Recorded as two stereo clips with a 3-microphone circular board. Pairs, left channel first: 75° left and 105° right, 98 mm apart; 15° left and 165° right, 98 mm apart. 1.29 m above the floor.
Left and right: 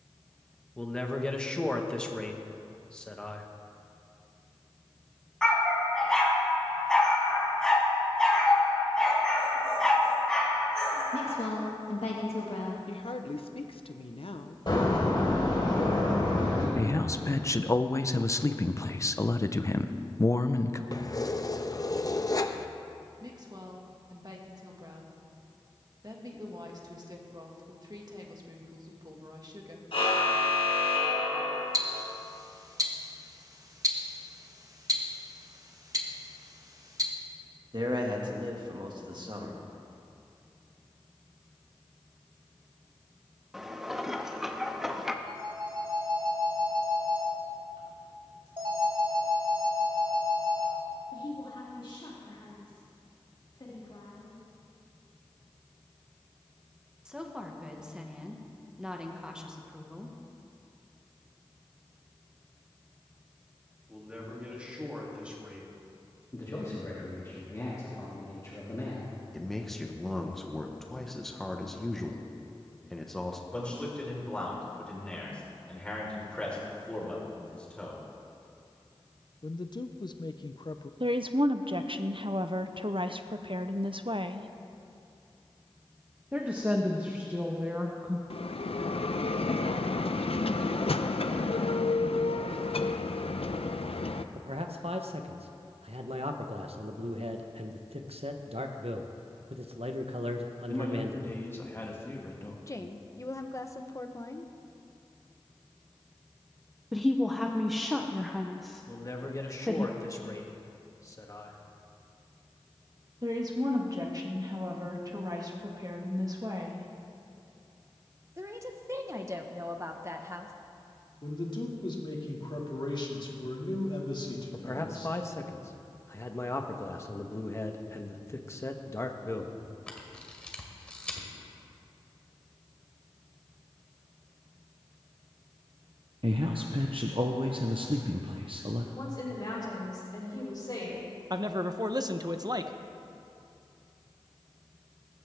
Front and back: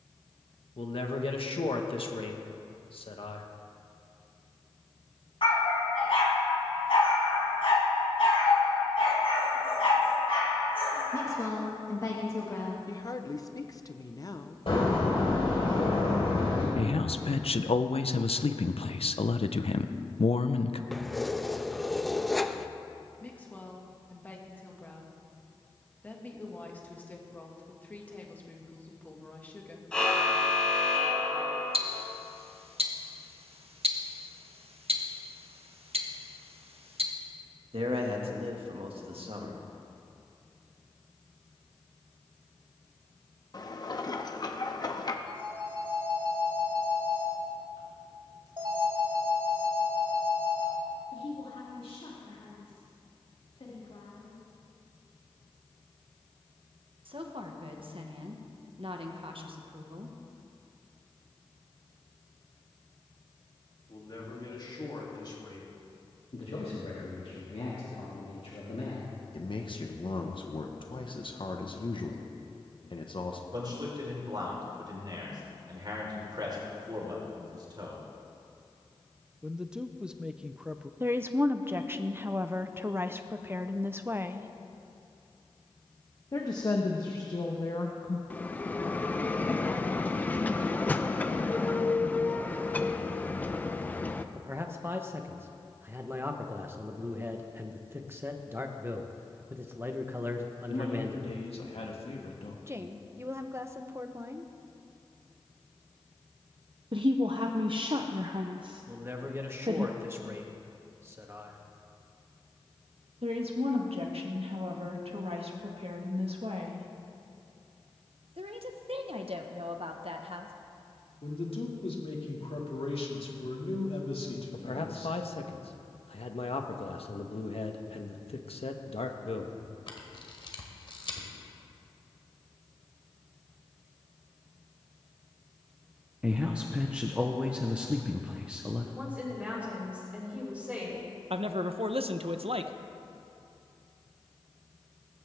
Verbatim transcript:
"We'll never get ashore at this rate," said I. Next swallow and bite into your brow. He hardly speaks to me now. A house pet should always have a sleeping place allotted to him, warm and cool. Next swallow and bite into your brow. Then beat the whites to a stiff froth with three tablespoonfuls of pulverized sugar. There I had to live for most of the summer. "He will have to shut the house," said he dryly. "So far good," said Anne, nodding cautious approval. "We'll never get ashore at this rate." The choice of recreation reacts upon the nature of the man. It makes your lungs work twice as hard as usual, and it's also... When Schlichten and Blount put in theirs, and Harrington pressed the floor button with his toe. When the Duke was making preparations... There is one objection, however, to rice prepared in this way. Their descendants are still there. Perhaps five seconds. I had my opera glass on the blue head and the thick-set dark bill, with its lighter colored under... In my younger days, I had a favorite dog. "Jane, you will have a glass of port wine?" "But he will have me shut, your highness." "We'll never get ashore at this rate," said I. There is one objection, however, to rice prepared in this way. "There ain't a thing I don't know about that house." When the Duke was making preparations for a new embassy to... For perhaps five seconds. I had my opera glass on the blue head and the thick-set dark bill. A house pet should always have a sleeping place allotted. "Once in the mountains, and he was safe." "I've never before listened to its like."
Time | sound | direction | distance
0.8 | a man speaking | 5° right | 1.4 m
5.4 | a dog barking | 10° right | 4.5 m
11.1 | a woman speaking | 75° left | 1.8 m
12.9 | a woman speaking | 65° left | 0.9 m
14.7 | a door slam | 35° left | 4.5 m
16.8 | a man speaking | 15° left | 0.7 m
20.9 | keys jangling | 105° left | 0.6 m
23.2 | a woman speaking | 55° right | 1.9 m
29.9 | a car horn | 95° left | 3.5 m
31.7 | ticking | 160° right | 1.3 m
37.7 | a man speaking | 145° right | 1.9 m
43.5 | dishes clattering | 20° right | 0.9 m
45.3 | a phone ringing | 130° right | 4.5 m
51.1 | a woman speaking | 35° left | 2.5 m
57.0 | a woman speaking | 175° left | 1.5 m
63.9 | a man speaking | 25° right | 3 m
66.3 | a man speaking | 15° left | 2 m
69.3 | a man speaking | 15° right | 1.2 m
73.5 | a man speaking | 155° left | 4 m
79.4 | a man speaking | 115° left | 0.6 m
81.0 | a woman speaking | 105° right | 0.7 m
86.3 | a woman speaking | 35° right | 1.1 m
88.3 | a bell | 90° left | 0.6 m
94.3 | a man speaking | 100° right | 0.9 m
100.7 | a man speaking | 10° left | 2 m
102.7 | a woman speaking | 130° left | 0.9 m
106.9 | a woman speaking | 165° left | 0.7 m
108.9 | a man speaking | 130° left | 1.6 m
113.2 | a woman speaking | 155° right | 1.6 m
118.4 | a woman speaking | 165° right | 1.1 m
121.2 | a man speaking | 35° left | 2 m
124.5 | a man speaking | 10° left | 1.1 m
129.9 | a camera shutter | 5° right | 1.8 m
136.2 | a man speaking | 85° right | 0.8 m
138.9 | a woman speaking | 120° left | 6 m
141.3 | a man speaking | 155° right | 0.7 m